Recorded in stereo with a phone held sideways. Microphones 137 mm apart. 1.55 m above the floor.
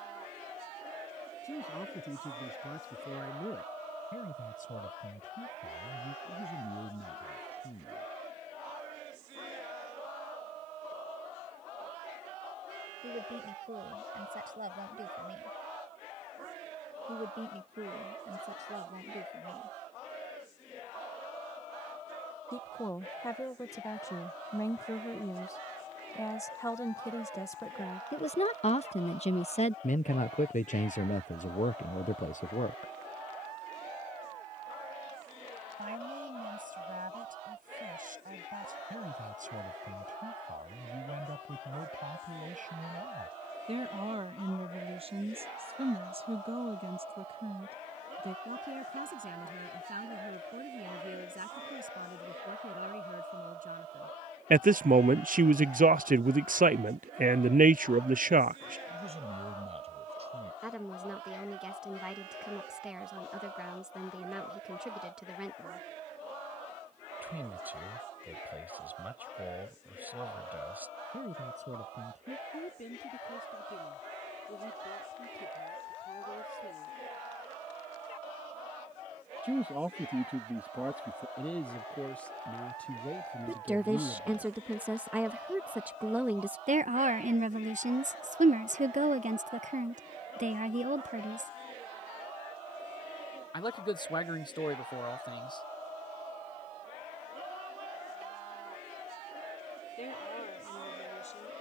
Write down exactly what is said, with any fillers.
She was off with each of these plots before I knew it. Carry that sort of thing too far, and you cause a new matter. Hmm. He would beat me cruel, and such love won't do for me. He would beat me cruel, and such love won't do for me. Deep cool, heavier words about you rang through her ears as, held in Kitty's desperate grasp. It was not often that Jimmy said, "Men cannot quickly change their methods of working or their place of work." Finally, Mister Rabbit, a fish, I bet. Carry that sort of thing too far, and you end up with no population at all. There are, in revolutions, swimmers who go against the current. Dick. While Pierre cross-examined her and found that her report of the interview exactly corresponded with what he had already heard from old Jonathan. At this moment, she was exhausted with excitement and the nature of the shock. Adam was not the only guest invited to come upstairs on other grounds than the amount he contributed to the rent roll. Between the two, they placed as much gold or silver dust. Carry that sort of thing. Who had been to the coast of Guinea, where he brought from Kidnap a cargo of snow. She was off with each of these parts before. It is, of course, now too late for me to get Dervish, answered the princess, I have heard such glowing dis- There are, in revolutions, swimmers who go against the current. They are the old parties. I like a good swaggering story before all things. There are, in revolution,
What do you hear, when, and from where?
1.4 s a man speaking: 20° left (ahead or behind)
4.1 s a man speaking: 70° left (ahead or behind)
6.2 s a man speaking: 45° left (ahead or behind)
13.0 s a woman speaking: 90° right
17.1 s a woman speaking: 60° right (ahead or behind)
22.5 s a woman speaking: 20° left (ahead or behind)
28.1 s a woman speaking: 50° left (ahead or behind)
29.8 s a man speaking: 65° left (ahead or behind)
35.8 s a woman speaking: 85° right
38.9 s a man speaking: 70° right (ahead or behind)
43.7 s a woman speaking: 45° right (ahead or behind)
48.5 s a woman speaking: 80° right
54.5 s a man speaking: 80° right
58.9 s a man speaking: 50° right (ahead or behind)
60.6 s a woman speaking: 5° right (ahead or behind)
67.2 s a man speaking: 10° right (ahead or behind)
71.1 s a man speaking: 60° right (ahead or behind)
72.5 s a woman speaking: 75° left (ahead or behind)
79.4 s a man speaking: 10° right (ahead or behind)
81.4 s a man speaking: 10° left (ahead or behind)
83.5 s a woman speaking: 10° right (ahead or behind)
86.7 s a woman speaking: 65° right (ahead or behind)
93.5 s a man speaking: 35° left (ahead or behind)
100.0 s a woman speaking: 60° left (ahead or behind)